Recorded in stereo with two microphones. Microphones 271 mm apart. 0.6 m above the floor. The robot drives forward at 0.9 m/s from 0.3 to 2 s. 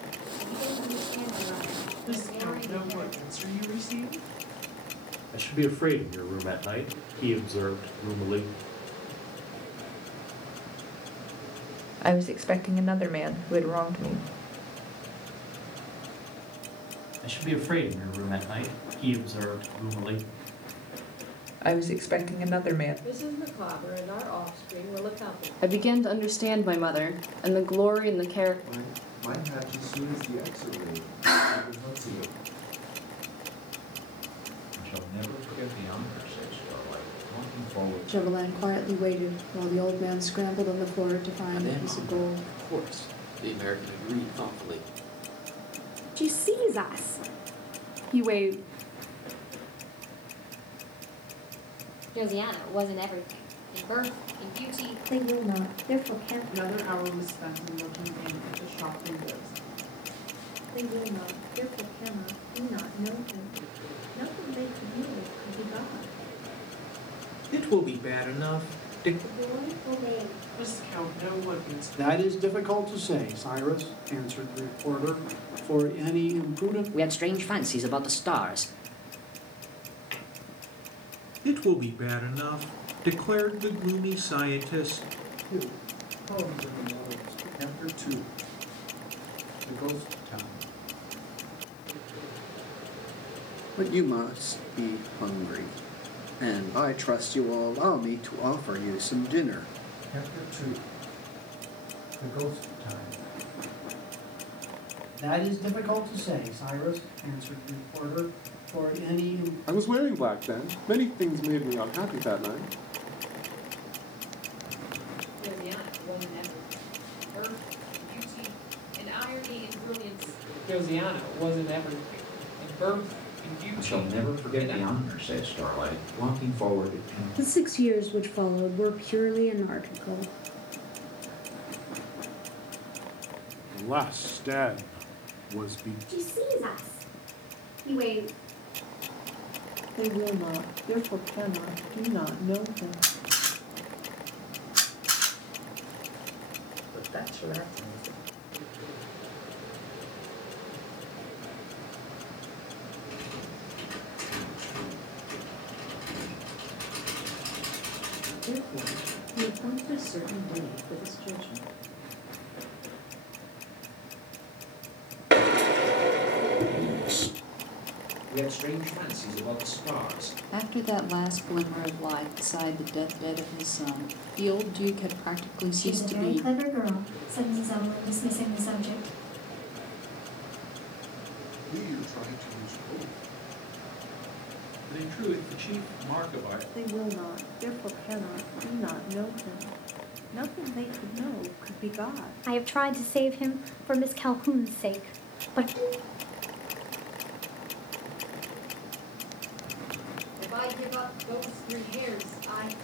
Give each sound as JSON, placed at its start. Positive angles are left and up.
{"t": 0.4, "sound": "a woman speaking", "side_deg": 65, "distance_m": 2.5}
{"t": 2.1, "sound": "a woman speaking", "side_deg": 0, "distance_m": 2.5}
{"t": 5.3, "sound": "a man speaking", "side_deg": 35, "distance_m": 1.6}
{"t": 12.0, "sound": "a woman speaking", "side_deg": -5, "distance_m": 0.6}
{"t": 17.2, "sound": "a man speaking", "side_deg": 0, "distance_m": 3.0}
{"t": 21.6, "sound": "a woman speaking", "side_deg": 35, "distance_m": 1.0}
{"t": 23.0, "sound": "a woman speaking", "side_deg": 60, "distance_m": 1.4}
{"t": 25.6, "sound": "a woman speaking", "side_deg": 10, "distance_m": 0.8}
{"t": 28.6, "sound": "a man speaking", "side_deg": 55, "distance_m": 2.0}
{"t": 31.2, "sound": "breathing", "side_deg": 65, "distance_m": 1.7}
{"t": 34.8, "sound": "a man speaking", "side_deg": 70, "distance_m": 2.5}
{"t": 38.1, "sound": "a woman speaking", "side_deg": 15, "distance_m": 1.0}
{"t": 41.5, "sound": "a man speaking", "side_deg": -15, "distance_m": 1.4}
{"t": 46.2, "sound": "a woman speaking", "side_deg": -5, "distance_m": 0.6}
{"t": 52.1, "sound": "a woman speaking", "side_deg": 20, "distance_m": 1.1}
{"t": 55.1, "sound": "a woman speaking", "side_deg": 30, "distance_m": 1.3}
{"t": 56.5, "sound": "a woman speaking", "side_deg": -15, "distance_m": 2.0}
{"t": 60.7, "sound": "a woman speaking", "side_deg": -35, "distance_m": 1.3}
{"t": 67.5, "sound": "a man speaking", "side_deg": 45, "distance_m": 1.1}
{"t": 69.2, "sound": "a woman speaking", "side_deg": -60, "distance_m": 2.0}
{"t": 70.6, "sound": "a woman speaking", "side_deg": -30, "distance_m": 4.0}
{"t": 72.0, "sound": "a man speaking", "side_deg": 0, "distance_m": 1.5}
{"t": 76.9, "sound": "a man speaking", "side_deg": 5, "distance_m": 0.8}
{"t": 80.1, "sound": "tapping", "side_deg": 45, "distance_m": 1.4}
{"t": 81.5, "sound": "a man speaking", "side_deg": -50, "distance_m": 1.1}
{"t": 85.5, "sound": "a man speaking", "side_deg": 45, "distance_m": 2.5}
{"t": 87.6, "sound": "a man speaking", "side_deg": 45, "distance_m": 1.6}
{"t": 93.8, "sound": "a man speaking", "side_deg": 45, "distance_m": 0.7}
{"t": 100.1, "sound": "a man speaking", "side_deg": -45, "distance_m": 3.5}
{"t": 105.2, "sound": "a man speaking", "side_deg": -15, "distance_m": 4.0}
{"t": 109.7, "sound": "a man speaking", "side_deg": 10, "distance_m": 0.8}
{"t": 115.4, "sound": "a woman speaking", "side_deg": 25, "distance_m": 2.0}
{"t": 120.7, "sound": "a woman speaking", "side_deg": 20, "distance_m": 2.5}
{"t": 123.8, "sound": "a man speaking", "side_deg": 0, "distance_m": 2.0}
{"t": 127.4, "sound": "a woman speaking", "side_deg": 35, "distance_m": 0.7}
{"t": 133.7, "sound": "a man speaking", "side_deg": -5, "distance_m": 0.7}
{"t": 136.1, "sound": "a woman speaking", "side_deg": -60, "distance_m": 2.0}
{"t": 140.0, "sound": "a woman speaking", "side_deg": 20, "distance_m": 1.1}
{"t": 143.0, "sound": "a camera shutter", "side_deg": -55, "distance_m": 3.0}
{"t": 146.9, "sound": "a man speaking", "side_deg": 60, "distance_m": 2.5}
{"t": 153.1, "sound": "a rattle", "side_deg": -30, "distance_m": 4.0}
{"t": 158.5, "sound": "a woman speaking", "side_deg": 45, "distance_m": 1.5}
{"t": 165.3, "sound": "a drill", "side_deg": -40, "distance_m": 0.8}
{"t": 168.3, "sound": "a man speaking", "side_deg": 35, "distance_m": 2.5}
{"t": 170.5, "sound": "a woman speaking", "side_deg": 15, "distance_m": 0.8}
{"t": 175.8, "sound": "a woman speaking", "side_deg": -20, "distance_m": 3.5}
{"t": 181.7, "sound": "a man speaking", "side_deg": 75, "distance_m": 2.5}
{"t": 184.9, "sound": "a man speaking", "side_deg": -40, "distance_m": 1.6}
{"t": 186.8, "sound": "a woman speaking", "side_deg": 5, "distance_m": 0.9}
{"t": 192.5, "sound": "a woman speaking", "side_deg": 5, "distance_m": 0.6}
{"t": 195.8, "sound": "a cowbell", "side_deg": 65, "distance_m": 3.5}
{"t": 200.4, "sound": "a woman speaking", "side_deg": -35, "distance_m": 2.5}